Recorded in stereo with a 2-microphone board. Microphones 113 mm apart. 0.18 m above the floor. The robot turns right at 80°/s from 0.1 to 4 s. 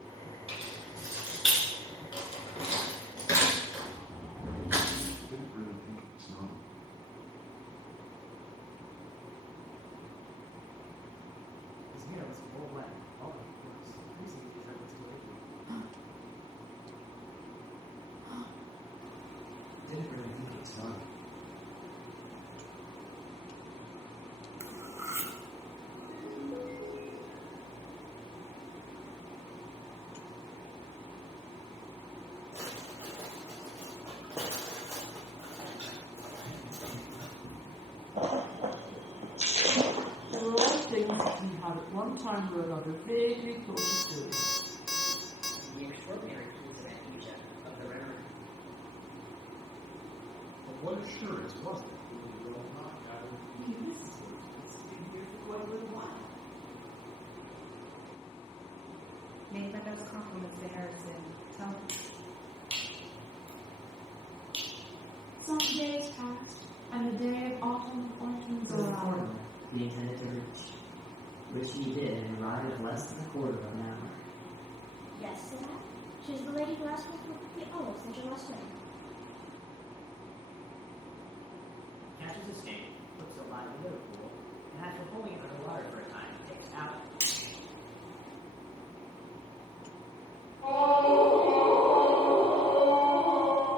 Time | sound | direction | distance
0.5 | keys jangling | 60° right (ahead or behind) | 1.9 m
5.2 | a man speaking | 10° right (ahead or behind) | 1.5 m
11.9 | a man speaking | 30° right (ahead or behind) | 1.3 m
15.7 | a gasp | 35° right (ahead or behind) | 0.6 m
19.8 | a man speaking | 25° left (ahead or behind) | 3 m
24.6 | cutlery clinking | 25° right (ahead or behind) | 0.7 m
25.9 | a ringtone | 15° right (ahead or behind) | 3 m
32.5 | a drawer | 20° right (ahead or behind) | 3 m
36.4 | running footsteps | 70° right (ahead or behind) | 3.5 m
38.2 | a splash | 70° right (ahead or behind) | 1.1 m
40.3 | a woman speaking | 15° right (ahead or behind) | 1.2 m
43.8 | an alarm clock | 5° left (ahead or behind) | 1.0 m
45.6 | a man speaking | 20° right (ahead or behind) | 3 m
50.7 | a man speaking | 35° right (ahead or behind) | 2 m
52.1 | a man speaking | 50° left (ahead or behind) | 3 m
53.5 | a man speaking | 65° right (ahead or behind) | 3.5 m
59.5 | a woman speaking | 10° right (ahead or behind) | 3 m
61.9 | a finger snap | 60° right (ahead or behind) | 1.7 m
65.4 | a woman speaking | 10° right (ahead or behind) | 1.5 m
68.7 | a man speaking | 35° left (ahead or behind) | 2.0 m
75.1 | a woman speaking | 5° right (ahead or behind) | 3 m
82.1 | a man speaking | 15° right (ahead or behind) | 1.9 m
87.2 | frying | 25° left (ahead or behind) | 1.5 m
90.6 | a scream | 55° left (ahead or behind) | 2.5 m